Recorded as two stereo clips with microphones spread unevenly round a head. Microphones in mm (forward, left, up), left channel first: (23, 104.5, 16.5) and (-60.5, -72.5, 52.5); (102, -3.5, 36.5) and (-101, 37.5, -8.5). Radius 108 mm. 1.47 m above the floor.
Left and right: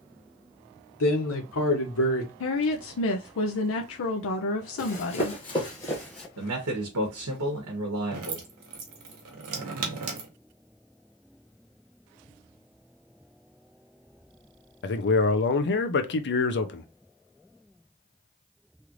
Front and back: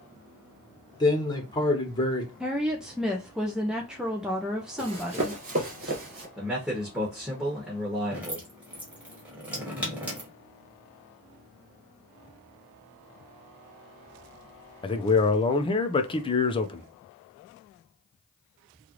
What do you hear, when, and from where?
1.0 s a man speaking: 55° left, 1.4 m
2.4 s a woman speaking: 80° left, 0.5 m
4.8 s running footsteps: 100° left, 1.8 m; by 6.3 s 165° left, 1.7 m
6.4 s a man speaking: 105° right, 1.1 m
8.1 s dripping: 110° right, 1.3 m
14.8 s a man speaking: 60° left, 0.6 m